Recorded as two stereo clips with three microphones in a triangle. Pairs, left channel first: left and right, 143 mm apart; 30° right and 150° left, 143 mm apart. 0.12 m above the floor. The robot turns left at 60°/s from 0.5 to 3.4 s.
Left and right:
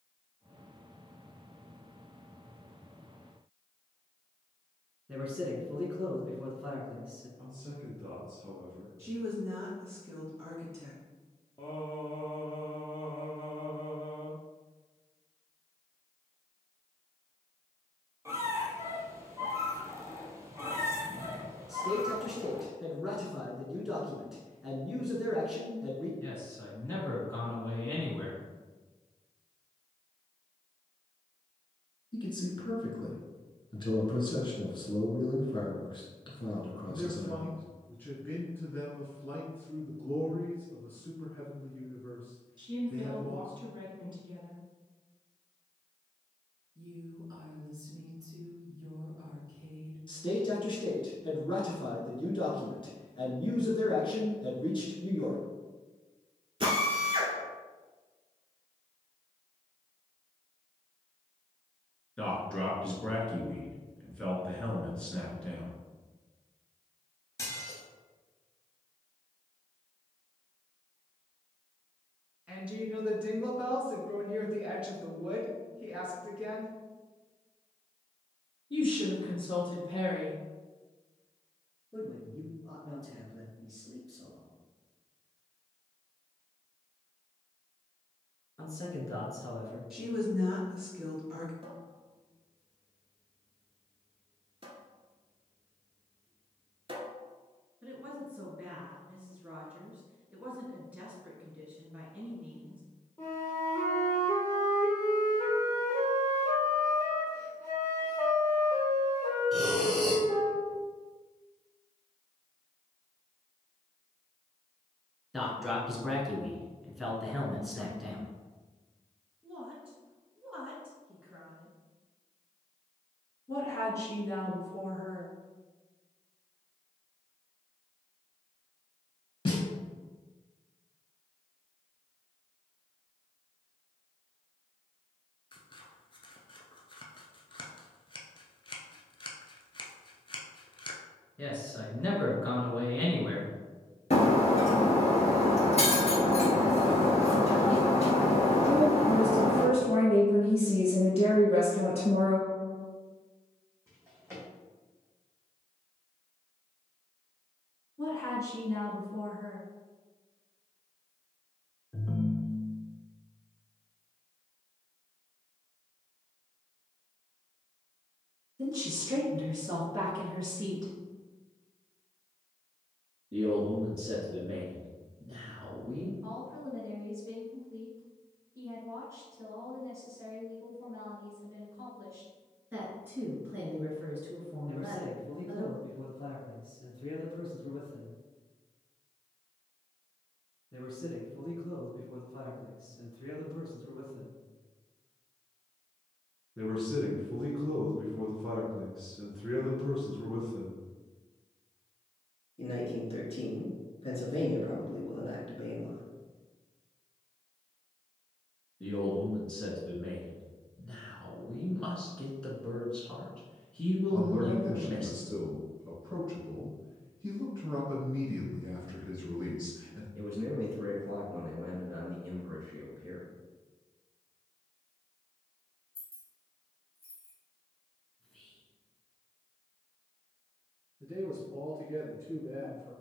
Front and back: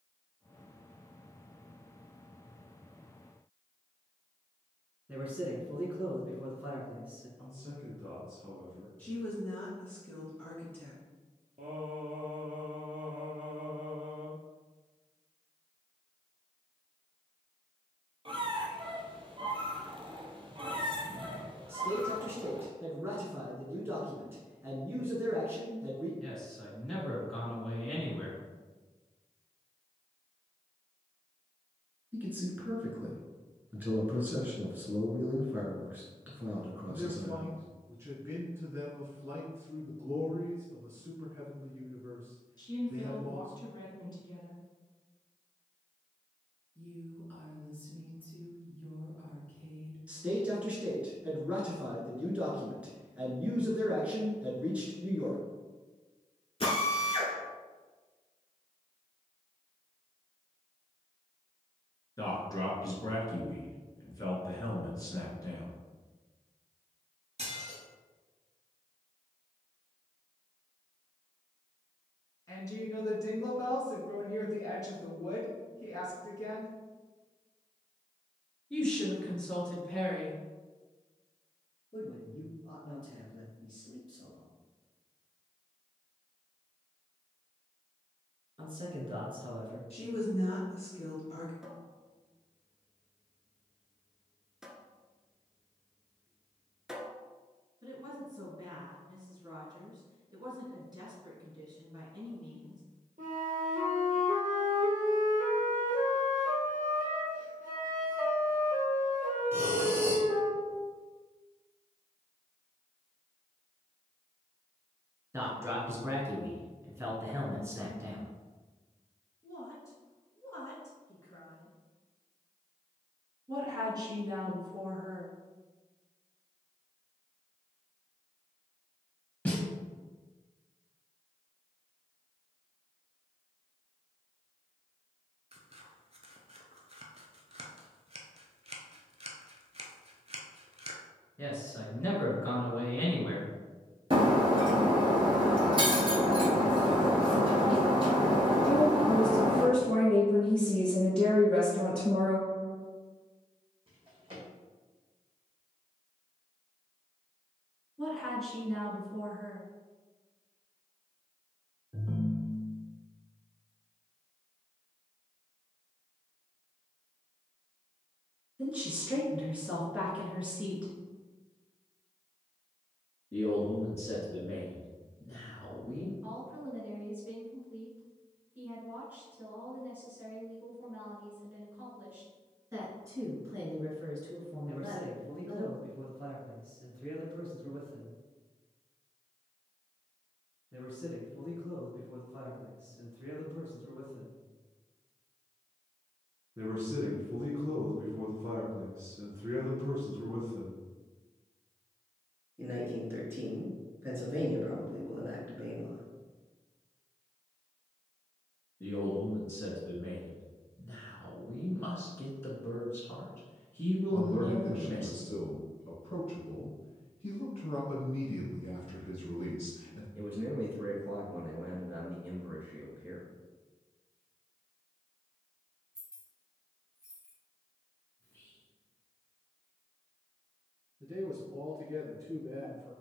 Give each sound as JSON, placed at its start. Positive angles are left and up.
{"t": 5.1, "sound": "a man speaking", "azimuth_deg": -150, "distance_m": 1.5}
{"t": 7.4, "sound": "a man speaking", "azimuth_deg": -130, "distance_m": 1.5}
{"t": 9.0, "sound": "a woman speaking", "azimuth_deg": -80, "distance_m": 1.1}
{"t": 11.6, "sound": "singing", "azimuth_deg": 145, "distance_m": 1.2}
{"t": 18.2, "sound": "a squeak", "azimuth_deg": -160, "distance_m": 0.8}
{"t": 21.7, "sound": "a man speaking", "azimuth_deg": -175, "distance_m": 1.1}
{"t": 26.2, "sound": "a man speaking", "azimuth_deg": 50, "distance_m": 1.7}
{"t": 32.1, "sound": "a man speaking", "azimuth_deg": 85, "distance_m": 1.4}
{"t": 36.8, "sound": "a man speaking", "azimuth_deg": 135, "distance_m": 1.1}
{"t": 42.6, "sound": "a woman speaking", "azimuth_deg": -65, "distance_m": 1.4}
{"t": 46.8, "sound": "a woman speaking", "azimuth_deg": -90, "distance_m": 1.6}
{"t": 50.1, "sound": "a man speaking", "azimuth_deg": 75, "distance_m": 1.4}
{"t": 56.6, "sound": "a drill", "azimuth_deg": -60, "distance_m": 1.2}
{"t": 62.2, "sound": "a man speaking", "azimuth_deg": 10, "distance_m": 1.5}
{"t": 67.4, "sound": "dishes clattering", "azimuth_deg": 150, "distance_m": 1.2}
{"t": 72.5, "sound": "a woman speaking", "azimuth_deg": -20, "distance_m": 1.2}
{"t": 78.7, "sound": "a woman speaking", "azimuth_deg": 50, "distance_m": 1.6}
{"t": 81.9, "sound": "a man speaking", "azimuth_deg": 0, "distance_m": 1.5}
{"t": 88.6, "sound": "a man speaking", "azimuth_deg": 140, "distance_m": 1.3}
{"t": 89.9, "sound": "a woman speaking", "azimuth_deg": -5, "distance_m": 1.9}
{"t": 91.6, "sound": "a cupboard door", "azimuth_deg": -125, "distance_m": 0.6}
{"t": 97.8, "sound": "a woman speaking", "azimuth_deg": -165, "distance_m": 1.6}
{"t": 103.2, "sound": "a flute", "azimuth_deg": 165, "distance_m": 1.6}
{"t": 109.5, "sound": "breathing", "azimuth_deg": 175, "distance_m": 1.2}
{"t": 115.3, "sound": "a man speaking", "azimuth_deg": 180, "distance_m": 1.1}
{"t": 119.4, "sound": "a woman speaking", "azimuth_deg": -20, "distance_m": 1.1}
{"t": 123.5, "sound": "a woman speaking", "azimuth_deg": 135, "distance_m": 1.3}
{"t": 129.4, "sound": "a snare drum", "azimuth_deg": 45, "distance_m": 1.9}
{"t": 135.5, "sound": "scissors", "azimuth_deg": 130, "distance_m": 0.6}
{"t": 141.4, "sound": "a man speaking", "azimuth_deg": 25, "distance_m": 1.2}
{"t": 144.1, "sound": "breaking glass", "azimuth_deg": 110, "distance_m": 1.2}
{"t": 148.7, "sound": "a woman speaking", "azimuth_deg": 55, "distance_m": 1.8}
{"t": 153.9, "sound": "a drawer", "azimuth_deg": -160, "distance_m": 1.9}
{"t": 158.0, "sound": "a woman speaking", "azimuth_deg": 60, "distance_m": 1.2}
{"t": 161.9, "sound": "a ringtone", "azimuth_deg": 160, "distance_m": 0.6}
{"t": 168.6, "sound": "a woman speaking", "azimuth_deg": -135, "distance_m": 1.9}
{"t": 173.3, "sound": "a man speaking", "azimuth_deg": -90, "distance_m": 1.3}
{"t": 176.2, "sound": "a woman speaking", "azimuth_deg": -140, "distance_m": 1.7}
{"t": 182.7, "sound": "a woman speaking", "azimuth_deg": -155, "distance_m": 1.8}
{"t": 184.7, "sound": "a man speaking", "azimuth_deg": 50, "distance_m": 1.7}
{"t": 190.7, "sound": "a man speaking", "azimuth_deg": 95, "distance_m": 1.4}
{"t": 196.6, "sound": "a man speaking", "azimuth_deg": 175, "distance_m": 1.3}
{"t": 202.6, "sound": "a man speaking", "azimuth_deg": 85, "distance_m": 1.7}
{"t": 208.8, "sound": "a man speaking", "azimuth_deg": 15, "distance_m": 1.3}
{"t": 214.1, "sound": "a man speaking", "azimuth_deg": -40, "distance_m": 1.5}
{"t": 220.2, "sound": "a man speaking", "azimuth_deg": -145, "distance_m": 1.9}
{"t": 225.9, "sound": "keys jangling", "azimuth_deg": -125, "distance_m": 1.3}
{"t": 228.2, "sound": "whispering", "azimuth_deg": 10, "distance_m": 1.3}
{"t": 231.0, "sound": "a man speaking", "azimuth_deg": -155, "distance_m": 1.6}